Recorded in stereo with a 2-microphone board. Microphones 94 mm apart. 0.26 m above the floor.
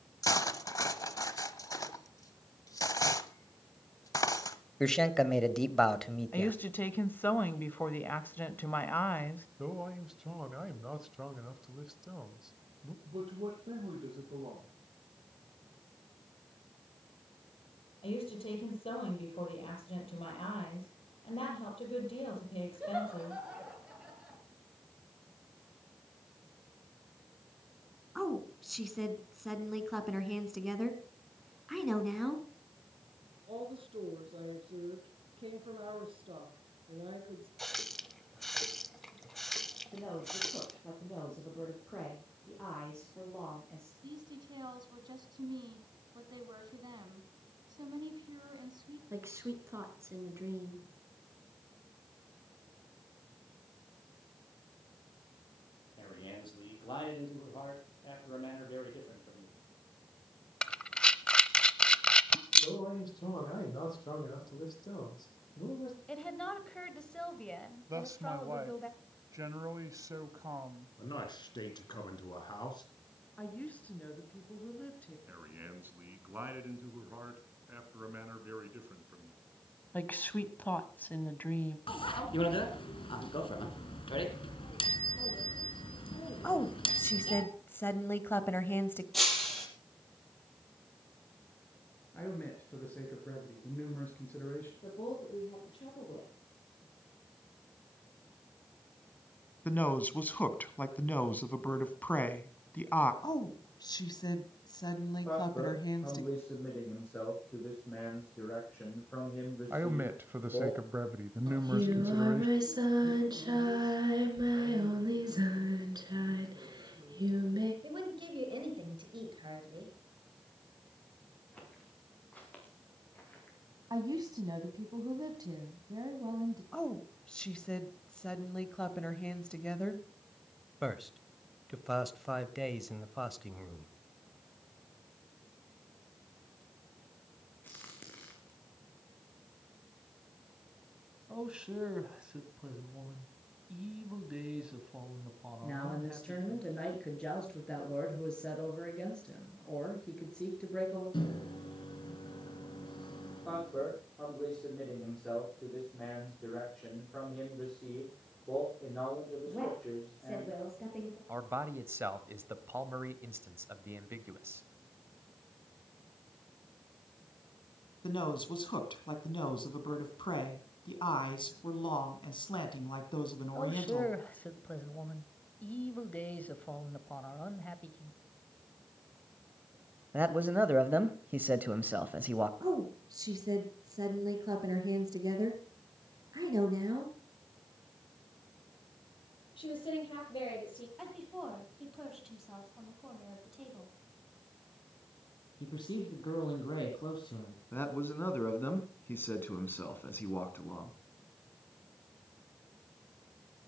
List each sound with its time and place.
0.2 s cutlery clinking: 40° left (ahead or behind), 0.9 m
4.8 s a man speaking: 5° left (ahead or behind), 1.0 m
6.3 s a woman speaking: 20° left (ahead or behind), 1.0 m
9.6 s a man speaking: 5° right (ahead or behind), 1.4 m
13.1 s a man speaking: 75° right (ahead or behind), 5.5 m
18.0 s a woman speaking: 75° left (ahead or behind), 6.5 m
22.8 s laughter: 10° right (ahead or behind), 5.5 m
28.1 s a woman speaking: centre (ahead or behind), 2.5 m
33.5 s a woman speaking: 70° right (ahead or behind), 3.5 m
37.6 s a running tap: 5° left (ahead or behind), 0.8 m
39.9 s a man speaking: 10° left (ahead or behind), 5 m
44.0 s a woman speaking: 50° right (ahead or behind), 2.5 m
49.1 s a woman speaking: 25° right (ahead or behind), 3.5 m
56.0 s a man speaking: 55° left (ahead or behind), 6.5 m
60.6 s breathing: 10° left (ahead or behind), 0.7 m
62.6 s a man speaking: 45° left (ahead or behind), 8.5 m
66.1 s a woman speaking: 10° left (ahead or behind), 1.6 m
67.9 s a man speaking: 35° right (ahead or behind), 1.2 m
71.0 s a man speaking: 50° left (ahead or behind), 3.5 m
73.4 s a woman speaking: 15° left (ahead or behind), 3 m
75.3 s a man speaking: 20° right (ahead or behind), 2.5 m
79.9 s a woman speaking: 20° left (ahead or behind), 1.5 m
81.9 s a bicycle bell: 65° left (ahead or behind), 2.5 m
86.4 s a woman speaking: 25° left (ahead or behind), 1.4 m
89.1 s breaking glass: 5° left (ahead or behind), 5.5 m
92.1 s a man speaking: 20° left (ahead or behind), 4.5 m
94.8 s a woman speaking: 55° left (ahead or behind), 7 m
99.7 s a man speaking: 20° left (ahead or behind), 1.6 m
103.2 s a woman speaking: 45° left (ahead or behind), 2 m
105.2 s a man speaking: 20° left (ahead or behind), 9.5 m
109.7 s a man speaking: 25° right (ahead or behind), 1.0 m
111.5 s singing: 45° right (ahead or behind), 4.5 m
117.8 s a woman speaking: 55° right (ahead or behind), 5 m
121.5 s footsteps: 10° left (ahead or behind), 6.5 m; by 123.6 s 20° left (ahead or behind), 7.5 m
123.9 s a woman speaking: 40° right (ahead or behind), 1.9 m
126.7 s a woman speaking: 10° left (ahead or behind), 1.1 m
130.8 s a man speaking: centre (ahead or behind), 1.0 m
137.6 s a crack: 20° left (ahead or behind), 3.5 m
141.3 s a man speaking: 10° right (ahead or behind), 1.9 m
145.6 s a man speaking: 10° left (ahead or behind), 4 m
151.1 s a microwave: 60° left (ahead or behind), 2.5 m
153.4 s a man speaking: 5° left (ahead or behind), 9 m
159.5 s a woman speaking: centre (ahead or behind), 5 m
161.3 s a man speaking: 25° right (ahead or behind), 1.3 m
168.0 s a man speaking: 60° left (ahead or behind), 3 m
173.6 s a man speaking: 15° left (ahead or behind), 1.2 m
180.1 s a man speaking: 20° right (ahead or behind), 0.9 m
182.6 s a woman speaking: 40° right (ahead or behind), 4.5 m
189.6 s a woman speaking: 60° left (ahead or behind), 8.5 m
191.0 s a woman speaking: 5° right (ahead or behind), 8.5 m
195.6 s a man speaking: 55° left (ahead or behind), 2.5 m
197.7 s a man speaking: 20° left (ahead or behind), 2.5 m